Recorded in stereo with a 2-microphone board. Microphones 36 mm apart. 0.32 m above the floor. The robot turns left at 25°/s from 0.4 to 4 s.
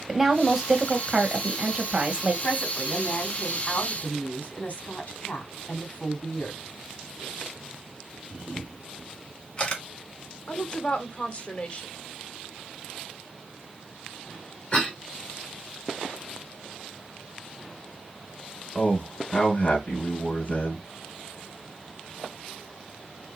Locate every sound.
0.1 s a woman speaking: 10° right, 1.5 m; by 2.3 s 55° right, 1.5 m
2.4 s a woman speaking: 85° left, 2.5 m; by 6.6 s 45° left, 2.5 m
8.3 s a camera shutter: 25° left (ahead or behind), 1.6 m
10.5 s a woman speaking: 30° left (ahead or behind), 1.1 m
14.7 s a cough: 25° left (ahead or behind), 2.5 m
18.8 s a man speaking: 35° left (ahead or behind), 2 m